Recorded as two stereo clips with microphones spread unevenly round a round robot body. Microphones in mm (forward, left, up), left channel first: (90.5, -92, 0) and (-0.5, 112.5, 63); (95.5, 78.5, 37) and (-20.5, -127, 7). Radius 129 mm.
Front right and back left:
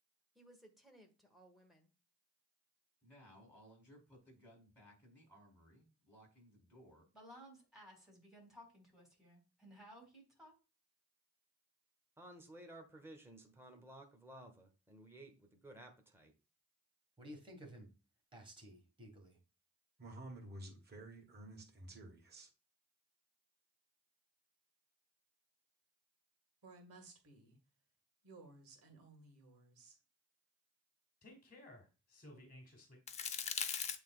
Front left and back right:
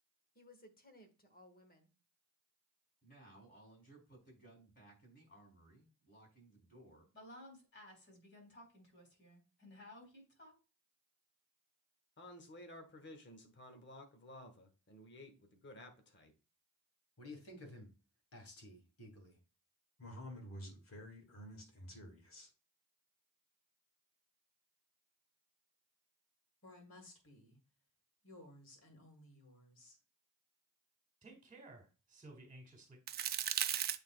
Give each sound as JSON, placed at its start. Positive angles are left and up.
{"t": 0.3, "sound": "a woman speaking", "azimuth_deg": 15, "distance_m": 1.5}
{"t": 3.0, "sound": "a man speaking", "azimuth_deg": 10, "distance_m": 5.0}
{"t": 7.1, "sound": "a woman speaking", "azimuth_deg": 20, "distance_m": 3.5}
{"t": 12.2, "sound": "a man speaking", "azimuth_deg": 25, "distance_m": 1.2}
{"t": 17.2, "sound": "a man speaking", "azimuth_deg": 40, "distance_m": 2.5}
{"t": 20.0, "sound": "a man speaking", "azimuth_deg": 70, "distance_m": 2.0}
{"t": 26.6, "sound": "a woman speaking", "azimuth_deg": 95, "distance_m": 2.0}
{"t": 31.2, "sound": "a man speaking", "azimuth_deg": -65, "distance_m": 1.6}
{"t": 33.1, "sound": "a crack", "azimuth_deg": -100, "distance_m": 0.6}